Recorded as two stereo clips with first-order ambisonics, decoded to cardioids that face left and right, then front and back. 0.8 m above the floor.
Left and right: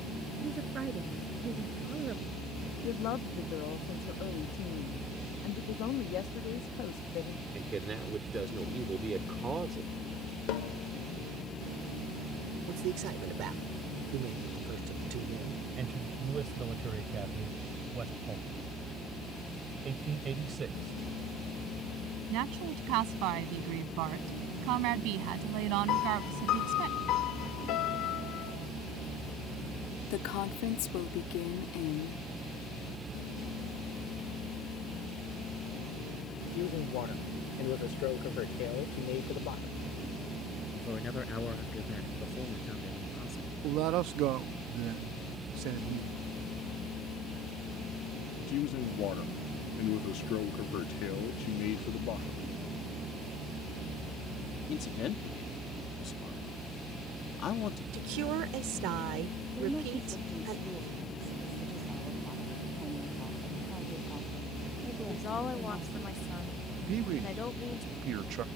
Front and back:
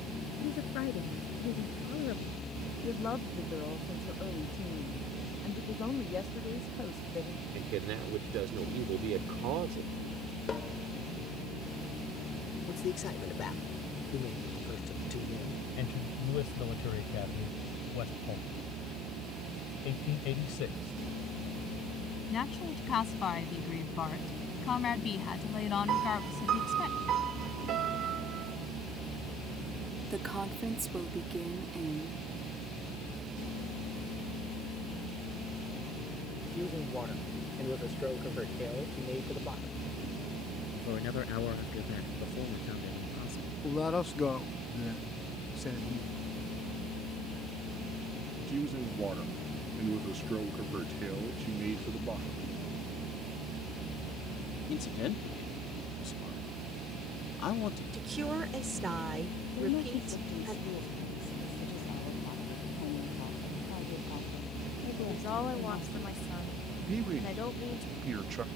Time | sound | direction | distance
0.4 | a woman speaking | 25° right | ?
2.8 | a woman speaking | 60° left | ?
7.5 | a man speaking | 160° right | ?
10.5 | a snare drum | 70° left | ?
12.7 | a man speaking | 55° right | ?
15.8 | a man speaking | 25° right | ?
22.3 | a woman speaking | 65° right | ?
25.9 | a piano | 130° left | ?
30.1 | a woman speaking | 105° left | ?
36.5 | a man speaking | 85° left | ?
40.7 | a man speaking | 20° left | ?
43.6 | a man speaking | 75° right | ?
48.5 | a man speaking | 110° left | ?
54.7 | a man speaking | 40° left | ?
57.9 | a woman speaking | 110° right | ?
59.6 | a woman speaking | 5° right | ?
65.1 | a woman speaking | 35° left | ?
66.9 | a man speaking | 120° right | ?